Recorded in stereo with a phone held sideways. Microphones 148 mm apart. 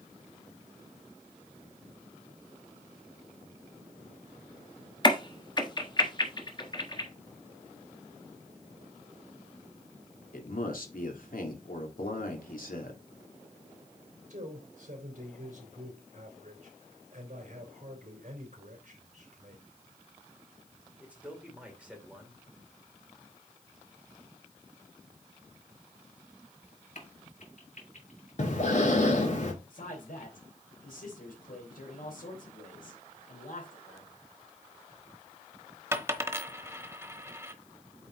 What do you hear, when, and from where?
5.0 s a crack: 30° left (ahead or behind), 1.3 m
10.3 s a man speaking: 70° left (ahead or behind), 2 m
14.3 s a man speaking: 60° right (ahead or behind), 3.5 m
21.0 s a man speaking: 10° right (ahead or behind), 3 m
26.9 s a crack: 55° left (ahead or behind), 2.5 m
28.4 s breathing: 55° left (ahead or behind), 2 m
29.7 s a man speaking: 70° left (ahead or behind), 3 m
35.9 s a dropped coin: 20° right (ahead or behind), 1.0 m